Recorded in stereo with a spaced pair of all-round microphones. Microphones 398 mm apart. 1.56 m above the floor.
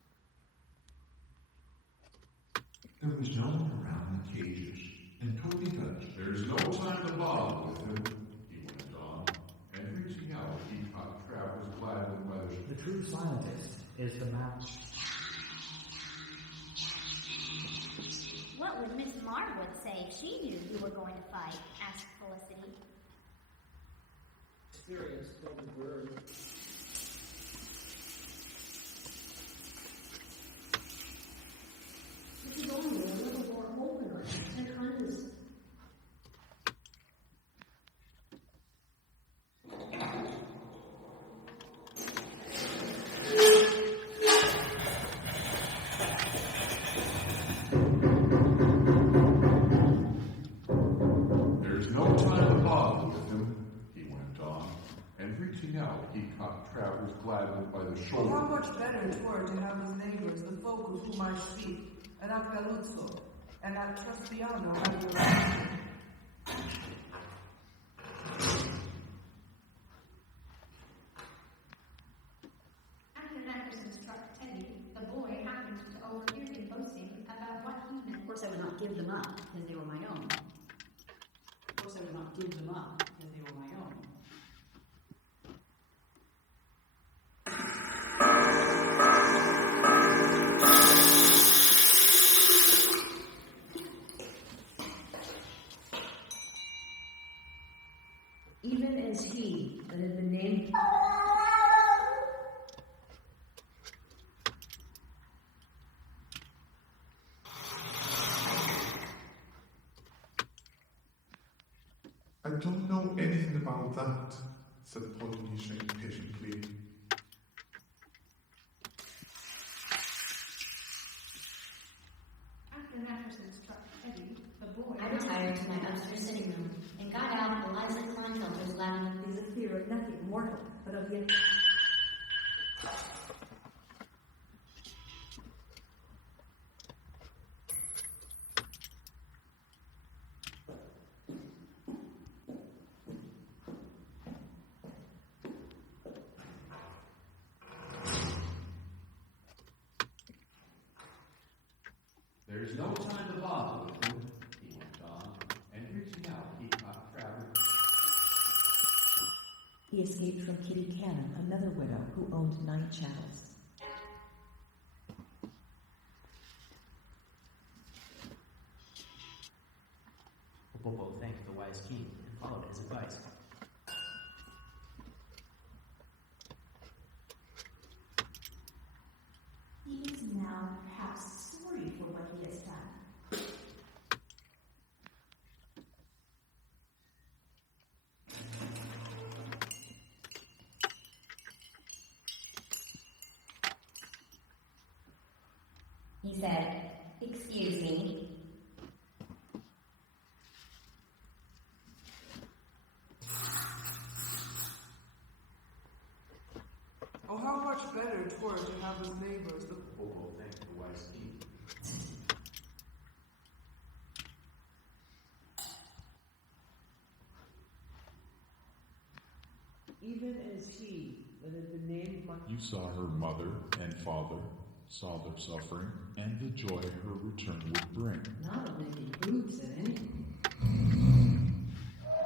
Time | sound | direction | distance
3.0 | a man speaking | 85° right | 3 m
6.2 | a man speaking | 50° left (ahead or behind) | 3 m
12.7 | a man speaking | 40° right (ahead or behind) | 0.9 m
14.6 | whispering | 85° right | 3 m
18.5 | a woman speaking | 50° left (ahead or behind) | 0.7 m
24.7 | a man speaking | 45° left (ahead or behind) | 3 m
26.3 | frying | 40° left (ahead or behind) | 1.9 m
32.4 | a woman speaking | 60° left (ahead or behind) | 2.5 m
34.2 | a whoosh | 65° left (ahead or behind) | 4 m
39.6 | a sliding door | 15° left (ahead or behind) | 1.0 m
42.0 | a squeak | 25° left (ahead or behind) | 3 m
44.4 | writing | 30° right (ahead or behind) | 1.2 m
47.7 | hammering | 25° right (ahead or behind) | 2.5 m
51.6 | a man speaking | 75° left (ahead or behind) | 1.6 m
58.1 | a woman speaking | 75° right (ahead or behind) | 1.2 m
64.7 | a cupboard door | 55° right (ahead or behind) | 3.5 m
66.8 | a rattle | 40° left (ahead or behind) | 1.0 m
73.2 | a woman speaking | 70° left (ahead or behind) | 3.5 m
78.3 | a woman speaking | 35° right (ahead or behind) | 0.9 m
81.8 | a woman speaking | 65° left (ahead or behind) | 1.7 m
87.5 | a chime | 5° left (ahead or behind) | 1.1 m
90.4 | a running tap | 30° left (ahead or behind) | 0.7 m
94.2 | footsteps | 5° left (ahead or behind) | 2 m
96.3 | a bell | 10° left (ahead or behind) | 0.6 m
98.6 | a woman speaking | 25° left (ahead or behind) | 0.9 m
100.7 | a scream | 80° left | 1.8 m
107.5 | a whoosh | 50° left (ahead or behind) | 0.6 m
112.4 | a man speaking | centre (ahead or behind) | 1.9 m
119.0 | crumpling | 55° right (ahead or behind) | 2 m
122.7 | a woman speaking | 45° right (ahead or behind) | 1.5 m
125.0 | a woman speaking | 80° left | 3 m
129.2 | a woman speaking | 5° left (ahead or behind) | 2.5 m
131.3 | an alarm | 45° right (ahead or behind) | 3 m
132.8 | a drawer | 40° right (ahead or behind) | 1.4 m
137.7 | a clink | 75° right (ahead or behind) | 3 m
140.7 | footsteps | 35° right (ahead or behind) | 3 m
146.4 | a rattle | 40° left (ahead or behind) | 1.8 m
152.5 | a man speaking | centre (ahead or behind) | 2.5 m
157.6 | a phone ringing | 25° left (ahead or behind) | 0.5 m
159.9 | a woman speaking | 70° left (ahead or behind) | 0.5 m
163.8 | a violin | 20° right (ahead or behind) | 1.9 m
170.7 | a man speaking | 75° left (ahead or behind) | 0.7 m
173.9 | a chime | 75° left (ahead or behind) | 2.5 m
179.8 | a woman speaking | 65° right (ahead or behind) | 1.6 m
183.3 | a snare drum | 30° left (ahead or behind) | 0.9 m
188.3 | a squeak | 45° right (ahead or behind) | 0.6 m
189.7 | a clink | 20° right (ahead or behind) | 0.6 m
196.2 | a woman speaking | 65° right (ahead or behind) | 0.9 m
203.2 | writing | 20° left (ahead or behind) | 1.4 m
207.3 | a woman speaking | 50° right (ahead or behind) | 0.9 m
209.9 | a man speaking | 80° left | 1.8 m
211.8 | breathing | 75° right (ahead or behind) | 0.7 m
215.6 | typing on a keyboard | 80° left | 2.5 m
220.0 | a woman speaking | 20° right (ahead or behind) | 0.6 m
222.5 | a man speaking | 15° right (ahead or behind) | 0.6 m
228.4 | a woman speaking | 5° left (ahead or behind) | 3 m
230.0 | snoring | 50° right (ahead or behind) | 1.8 m